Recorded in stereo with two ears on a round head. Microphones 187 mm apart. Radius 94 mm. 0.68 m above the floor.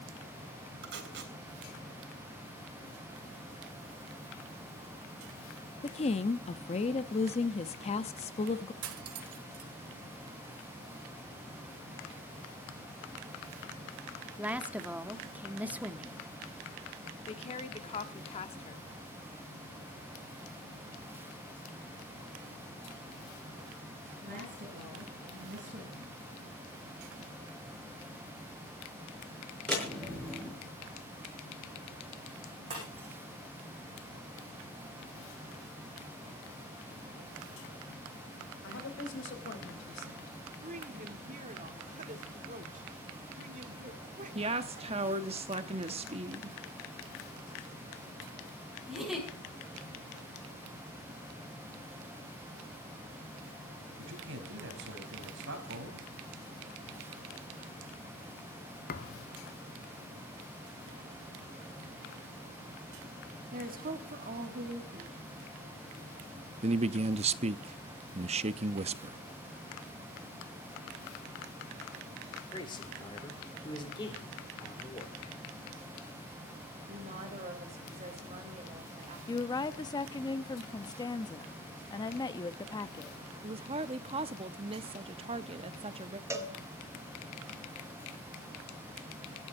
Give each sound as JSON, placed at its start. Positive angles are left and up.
{"t": 0.8, "sound": "tape being pulled", "side_deg": -60, "distance_m": 3.5}
{"t": 5.8, "sound": "a woman speaking", "side_deg": 30, "distance_m": 0.8}
{"t": 8.8, "sound": "cutlery clinking", "side_deg": -80, "distance_m": 1.5}
{"t": 14.4, "sound": "a woman speaking", "side_deg": -10, "distance_m": 1.0}
{"t": 17.3, "sound": "a woman speaking", "side_deg": 30, "distance_m": 1.1}
{"t": 24.2, "sound": "a woman speaking", "side_deg": -40, "distance_m": 9.5}
{"t": 29.7, "sound": "a door slam", "side_deg": 5, "distance_m": 6.5}
{"t": 32.7, "sound": "breaking glass", "side_deg": -30, "distance_m": 10.0}
{"t": 38.6, "sound": "a woman speaking", "side_deg": 65, "distance_m": 3.5}
{"t": 40.6, "sound": "a woman speaking", "side_deg": -40, "distance_m": 1.9}
{"t": 44.4, "sound": "a woman speaking", "side_deg": -30, "distance_m": 1.0}
{"t": 48.9, "sound": "a giggle", "side_deg": 0, "distance_m": 4.5}
{"t": 54.0, "sound": "a man speaking", "side_deg": -60, "distance_m": 4.0}
{"t": 58.9, "sound": "a thud", "side_deg": 45, "distance_m": 1.0}
{"t": 63.5, "sound": "a woman speaking", "side_deg": -45, "distance_m": 1.5}
{"t": 66.6, "sound": "a man speaking", "side_deg": -30, "distance_m": 0.6}
{"t": 72.5, "sound": "a man speaking", "side_deg": 20, "distance_m": 2.5}
{"t": 76.9, "sound": "a woman speaking", "side_deg": -30, "distance_m": 4.0}
{"t": 79.3, "sound": "a woman speaking", "side_deg": 20, "distance_m": 0.7}
{"t": 83.4, "sound": "a woman speaking", "side_deg": -25, "distance_m": 0.6}
{"t": 86.3, "sound": "a cowbell", "side_deg": -15, "distance_m": 1.7}